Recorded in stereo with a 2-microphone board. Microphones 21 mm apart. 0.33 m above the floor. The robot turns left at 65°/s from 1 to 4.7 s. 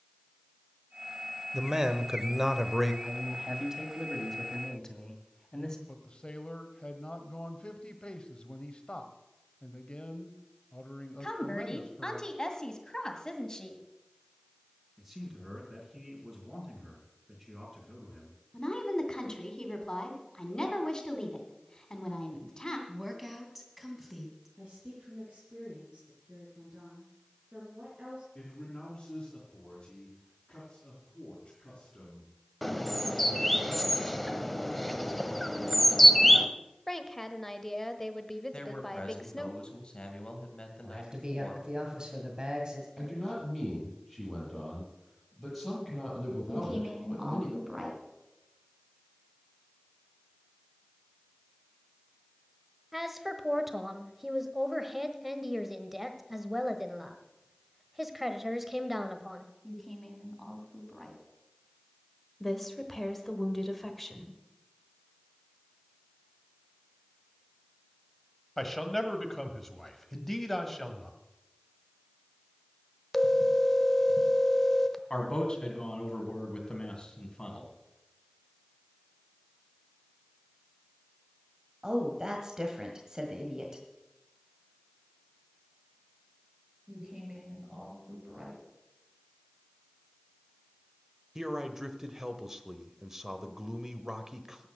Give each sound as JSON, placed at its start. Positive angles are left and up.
{"t": 1.5, "sound": "a man speaking", "side_deg": -30, "distance_m": 1.0}
{"t": 3.0, "sound": "a man speaking", "azimuth_deg": -105, "distance_m": 2.0}
{"t": 5.9, "sound": "a man speaking", "side_deg": 50, "distance_m": 1.4}
{"t": 11.2, "sound": "a woman speaking", "side_deg": 30, "distance_m": 1.8}
{"t": 15.0, "sound": "a man speaking", "side_deg": -30, "distance_m": 4.5}
{"t": 18.5, "sound": "a woman speaking", "side_deg": 30, "distance_m": 2.0}
{"t": 22.9, "sound": "a woman speaking", "side_deg": -10, "distance_m": 3.0}
{"t": 24.6, "sound": "a woman speaking", "side_deg": -75, "distance_m": 4.0}
{"t": 28.4, "sound": "a man speaking", "side_deg": 45, "distance_m": 4.0}
{"t": 32.6, "sound": "a bird", "side_deg": 0, "distance_m": 0.9}
{"t": 36.9, "sound": "a woman speaking", "side_deg": 10, "distance_m": 1.2}
{"t": 38.5, "sound": "a man speaking", "side_deg": 45, "distance_m": 2.0}
{"t": 40.8, "sound": "a man speaking", "side_deg": -40, "distance_m": 2.0}
{"t": 43.0, "sound": "a man speaking", "side_deg": 0, "distance_m": 7.5}
{"t": 46.5, "sound": "a woman speaking", "side_deg": -10, "distance_m": 3.5}
{"t": 52.9, "sound": "a woman speaking", "side_deg": -10, "distance_m": 1.2}
{"t": 59.6, "sound": "a woman speaking", "side_deg": 0, "distance_m": 3.0}
{"t": 62.4, "sound": "a woman speaking", "side_deg": 5, "distance_m": 1.5}
{"t": 68.6, "sound": "a man speaking", "side_deg": 10, "distance_m": 1.7}
{"t": 73.1, "sound": "a phone ringing", "side_deg": 10, "distance_m": 0.8}
{"t": 75.1, "sound": "a man speaking", "side_deg": 40, "distance_m": 3.0}
{"t": 81.8, "sound": "a woman speaking", "side_deg": -30, "distance_m": 1.6}
{"t": 86.9, "sound": "a woman speaking", "side_deg": -30, "distance_m": 7.0}
{"t": 91.3, "sound": "a man speaking", "side_deg": -20, "distance_m": 1.1}